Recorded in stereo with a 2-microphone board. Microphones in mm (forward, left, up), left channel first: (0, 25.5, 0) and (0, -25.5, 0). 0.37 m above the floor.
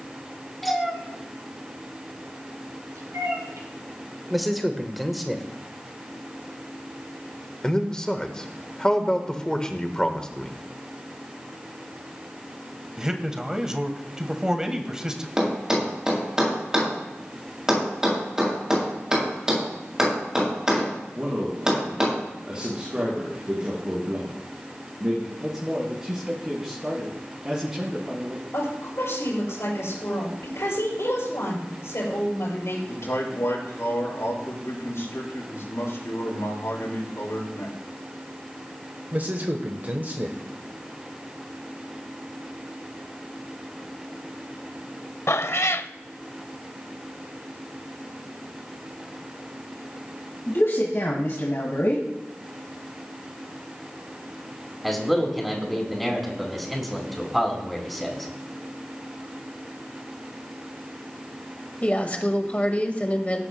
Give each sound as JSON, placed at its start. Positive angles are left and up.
{"t": 0.6, "sound": "a cat meowing", "side_deg": 5, "distance_m": 2.5}
{"t": 4.3, "sound": "a man speaking", "side_deg": 0, "distance_m": 1.3}
{"t": 7.6, "sound": "a man speaking", "side_deg": 15, "distance_m": 1.3}
{"t": 13.0, "sound": "a man speaking", "side_deg": -15, "distance_m": 1.6}
{"t": 15.4, "sound": "a thud", "side_deg": -10, "distance_m": 8.0}
{"t": 21.1, "sound": "a man speaking", "side_deg": -20, "distance_m": 4.5}
{"t": 25.4, "sound": "a man speaking", "side_deg": -10, "distance_m": 3.0}
{"t": 28.5, "sound": "a woman speaking", "side_deg": 60, "distance_m": 7.5}
{"t": 32.9, "sound": "a man speaking", "side_deg": 65, "distance_m": 6.5}
{"t": 39.1, "sound": "a man speaking", "side_deg": -40, "distance_m": 1.3}
{"t": 45.3, "sound": "a cat meowing", "side_deg": 55, "distance_m": 0.5}
{"t": 50.5, "sound": "a man speaking", "side_deg": 60, "distance_m": 2.5}
{"t": 54.8, "sound": "a man speaking", "side_deg": 0, "distance_m": 4.0}
{"t": 61.8, "sound": "a woman speaking", "side_deg": 30, "distance_m": 1.8}